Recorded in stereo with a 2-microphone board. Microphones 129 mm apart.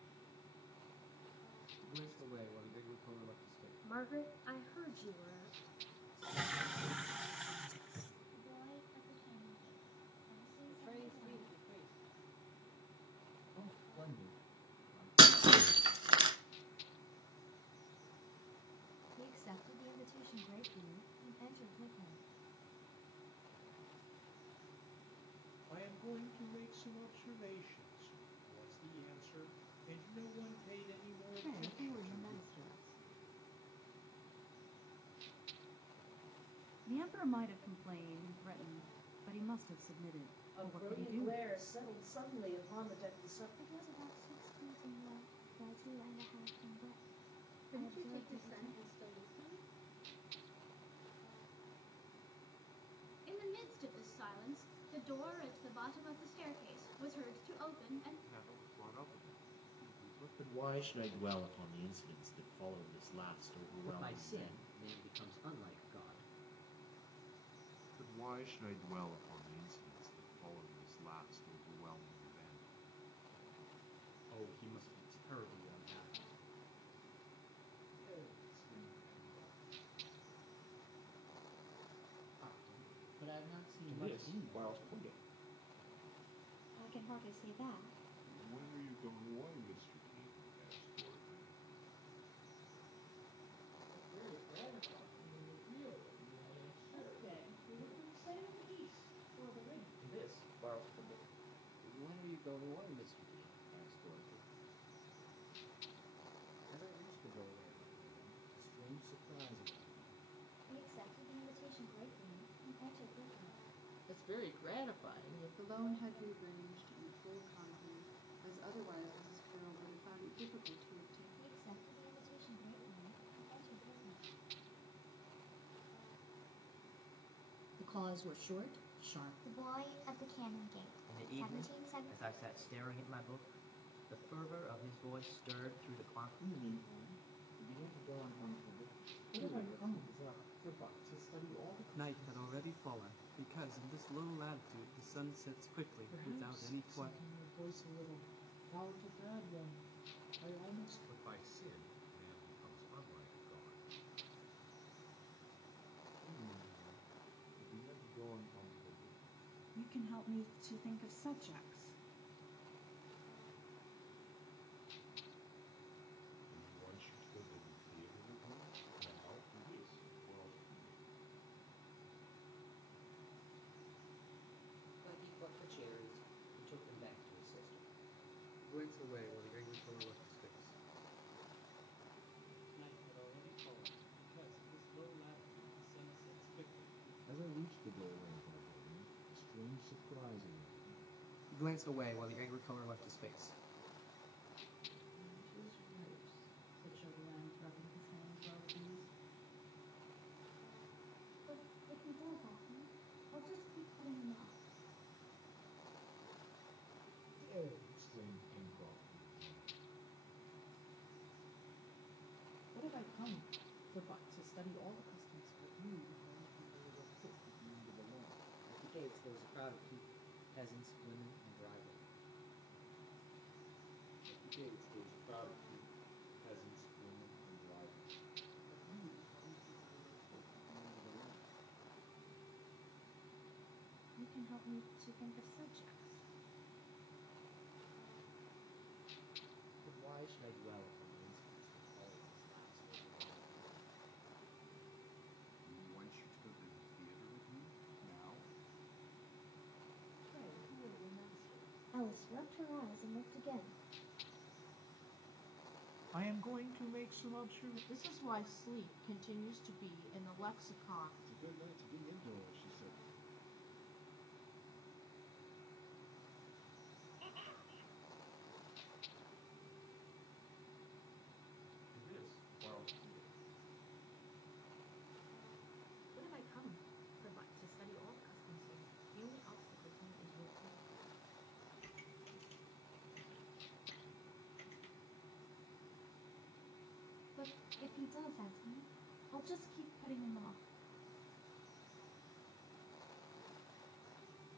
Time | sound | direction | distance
1.8 | a man speaking | 35° right (ahead or behind) | 1.4 m
3.8 | a woman speaking | 20° left (ahead or behind) | 1.6 m
6.2 | a toilet flushing | 5° right (ahead or behind) | 0.9 m
8.3 | a woman speaking | 40° left (ahead or behind) | 2.5 m
10.7 | a man speaking | 5° left (ahead or behind) | 5.5 m
13.6 | a man speaking | 40° left (ahead or behind) | 6 m
15.2 | breaking glass | 40° right (ahead or behind) | 0.8 m
19.2 | a woman speaking | 20° left (ahead or behind) | 1.4 m
25.7 | a man speaking | 25° left (ahead or behind) | 3.5 m
31.4 | a woman speaking | 15° right (ahead or behind) | 1.1 m
36.9 | a woman speaking | 15° right (ahead or behind) | 1.3 m
40.5 | a woman speaking | 5° left (ahead or behind) | 7.5 m
43.6 | a woman speaking | 20° right (ahead or behind) | 1.3 m
47.7 | a woman speaking | 25° right (ahead or behind) | 2 m
53.3 | a woman speaking | centre (ahead or behind) | 2 m
58.3 | a man speaking | 30° left (ahead or behind) | 1.3 m
60.4 | a man speaking | 50° left (ahead or behind) | 1.7 m
63.9 | a man speaking | 30° right (ahead or behind) | 2.5 m
68.0 | a man speaking | 5° right (ahead or behind) | 1.0 m
74.3 | a man speaking | 40° left (ahead or behind) | 2 m
78.0 | a man speaking | 5° left (ahead or behind) | 9 m
82.4 | a man speaking | 35° right (ahead or behind) | 4.5 m
83.9 | a man speaking | 50° right (ahead or behind) | 3 m
86.8 | a woman speaking | 75° left (ahead or behind) | 4 m
88.3 | a man speaking | 15° right (ahead or behind) | 4 m
93.9 | a woman speaking | 40° left (ahead or behind) | 6.5 m
96.9 | a woman speaking | 25° left (ahead or behind) | 6.5 m
100.0 | a man speaking | 20° left (ahead or behind) | 7 m
101.8 | a man speaking | 40° right (ahead or behind) | 3 m
106.7 | a man speaking | 20° right (ahead or behind) | 3 m
110.7 | a woman speaking | 20° left (ahead or behind) | 5.5 m
114.1 | a woman speaking | 35° left (ahead or behind) | 2.0 m
115.6 | a woman speaking | 35° right (ahead or behind) | 2.0 m
121.4 | a woman speaking | 70° left (ahead or behind) | 5.5 m
127.8 | a woman speaking | 45° right (ahead or behind) | 2 m
129.4 | a woman speaking | 25° left (ahead or behind) | 1.6 m
131.1 | a man speaking | 10° left (ahead or behind) | 1.9 m
136.4 | a man speaking | 70° left (ahead or behind) | 4.5 m
139.3 | a woman speaking | 25° left (ahead or behind) | 4 m
141.9 | a man speaking | 25° right (ahead or behind) | 1.2 m
146.1 | a woman speaking | 30° left (ahead or behind) | 3 m
151.1 | a man speaking | 25° right (ahead or behind) | 1.9 m
156.2 | a man speaking | 20° left (ahead or behind) | 8 m
159.8 | a woman speaking | 15° left (ahead or behind) | 1.4 m
166.5 | a man speaking | 65° left (ahead or behind) | 4 m
169.5 | a man speaking | 50° left (ahead or behind) | 3 m
175.0 | a man speaking | 60° left (ahead or behind) | 6 m
178.6 | a man speaking | 25° left (ahead or behind) | 1.8 m
182.8 | a man speaking | 65° left (ahead or behind) | 4 m
187.3 | a man speaking | 40° right (ahead or behind) | 1.4 m
191.5 | a man speaking | 25° left (ahead or behind) | 1.1 m
195.1 | a woman speaking | 10° left (ahead or behind) | 10 m
201.5 | a woman speaking | 5° right (ahead or behind) | 6.5 m
207.4 | a man speaking | 50° right (ahead or behind) | 3.5 m
212.8 | a woman speaking | 75° left (ahead or behind) | 4.5 m
215.6 | a man speaking | 50° right (ahead or behind) | 3 m
218.7 | a man speaking | 35° left (ahead or behind) | 2.5 m
224.3 | a man speaking | 60° left (ahead or behind) | 4.5 m
228.7 | a man speaking | 25° left (ahead or behind) | 6.5 m
234.2 | a woman speaking | 10° right (ahead or behind) | 2.5 m
239.8 | a man speaking | 40° right (ahead or behind) | 2.5 m
245.6 | a man speaking | 20° left (ahead or behind) | 1.8 m
250.3 | a woman speaking | 30° left (ahead or behind) | 5.5 m
251.9 | a woman speaking | 10° left (ahead or behind) | 4 m
256.1 | a man speaking | 15° right (ahead or behind) | 1.0 m
257.9 | a woman speaking | 30° left (ahead or behind) | 1.8 m
261.2 | a man speaking | 55° right (ahead or behind) | 2.5 m
267.2 | laughter | 65° right (ahead or behind) | 3.5 m
271.9 | a man speaking | 10° right (ahead or behind) | 9 m
276.2 | a woman speaking | 15° left (ahead or behind) | 1.8 m
281.8 | a pop | 50° left (ahead or behind) | 2.5 m
287.4 | a woman speaking | 35° left (ahead or behind) | 1.8 m